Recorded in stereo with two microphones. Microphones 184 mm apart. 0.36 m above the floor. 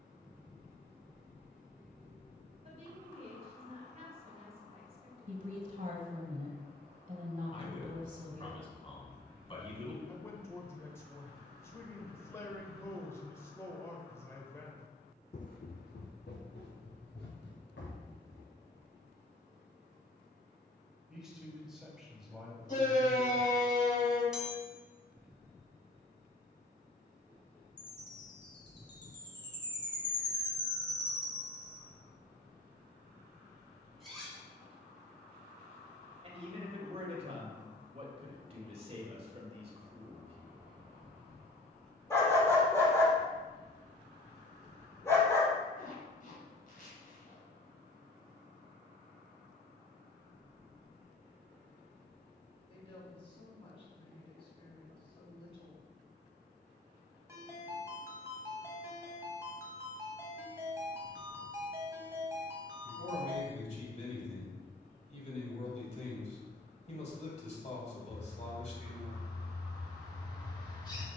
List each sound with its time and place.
2.6 s a woman speaking: 35° right (ahead or behind), 2.5 m
5.3 s a woman speaking: 45° right (ahead or behind), 2 m
7.5 s a man speaking: 30° left (ahead or behind), 2.5 m
10.1 s a man speaking: 15° left (ahead or behind), 1.0 m
15.3 s footsteps: 40° left (ahead or behind), 0.7 m; by 18.4 s 75° left (ahead or behind), 5 m
21.1 s a man speaking: 5° right (ahead or behind), 2 m
22.7 s a shout: 45° left (ahead or behind), 2 m
24.3 s a chime: 5° right (ahead or behind), 1.8 m
27.8 s a chime: 80° left, 1.9 m
34.0 s cutlery clinking: centre (ahead or behind), 2.5 m
36.2 s a man speaking: 35° right (ahead or behind), 1.7 m
42.1 s a dog barking: 20° left (ahead or behind), 2.5 m
45.7 s a zipper: 50° left (ahead or behind), 2 m
52.7 s a woman speaking: 30° left (ahead or behind), 2.5 m
57.3 s a ringtone: 15° right (ahead or behind), 1.4 m
62.9 s a man speaking: 40° left (ahead or behind), 2.5 m
68.1 s a bird: 25° left (ahead or behind), 1.5 m